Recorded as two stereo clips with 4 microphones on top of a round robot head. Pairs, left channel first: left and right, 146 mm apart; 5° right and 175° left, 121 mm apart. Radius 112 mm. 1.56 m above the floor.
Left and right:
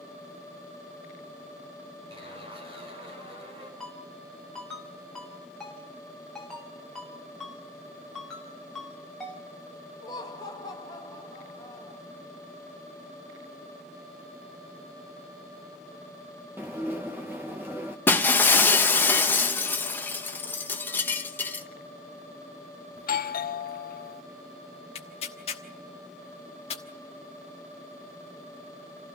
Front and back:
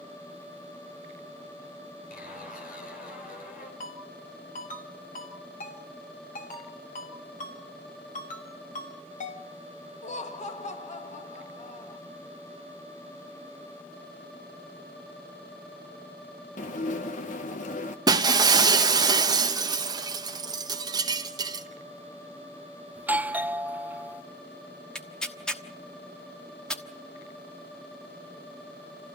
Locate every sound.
2.1 s a zipper: 25° right, 4 m
3.8 s a ringtone: 5° left, 3 m
10.0 s laughter: 20° left, 1.8 m
16.6 s dishes clattering: 10° right, 0.9 m
18.1 s breaking glass: 155° left, 0.8 m
23.0 s a doorbell: 100° left, 0.6 m
24.9 s tearing paper: 75° left, 1.1 m